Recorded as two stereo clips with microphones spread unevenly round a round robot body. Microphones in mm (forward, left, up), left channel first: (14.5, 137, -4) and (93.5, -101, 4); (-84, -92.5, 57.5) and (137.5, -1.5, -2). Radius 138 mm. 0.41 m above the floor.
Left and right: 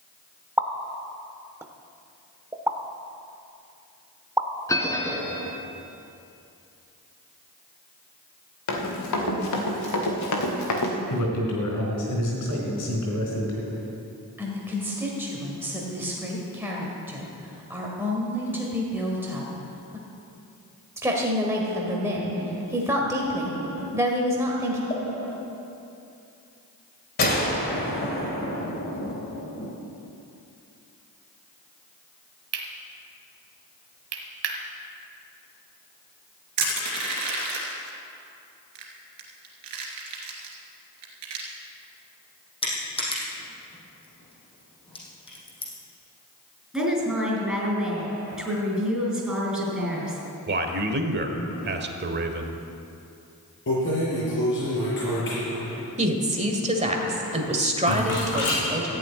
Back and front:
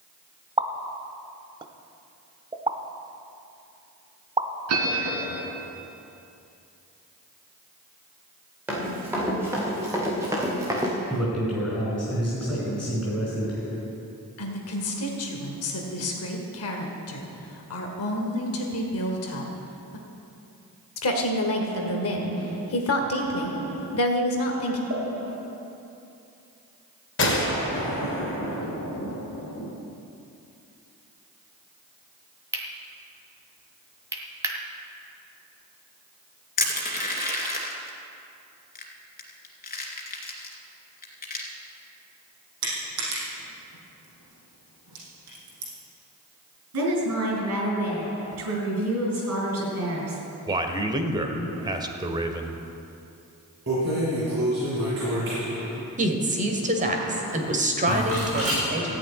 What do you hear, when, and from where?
0.6 s a pop: 5° left, 0.7 m
4.7 s a bell: 30° left, 2 m
8.7 s running footsteps: 105° left, 4.5 m; by 10.9 s 100° left, 2.5 m
11.1 s a man speaking: 110° left, 4 m
14.4 s a woman speaking: 155° right, 2 m
21.0 s a woman speaking: 150° right, 1.9 m
24.9 s a pop: 55° left, 2.5 m
27.2 s a gunshot: 155° left, 1.5 m
32.5 s cutlery clinking: 50° right, 1.6 m
36.6 s crushing: 105° right, 2.5 m
42.6 s crushing: 40° left, 4.5 m
46.7 s a woman speaking: 15° left, 4.5 m
50.5 s a man speaking: 35° right, 1.4 m
53.7 s keys jangling: 70° left, 5.5 m
56.0 s a woman speaking: 15° right, 2 m
57.9 s a rattle: 85° left, 6 m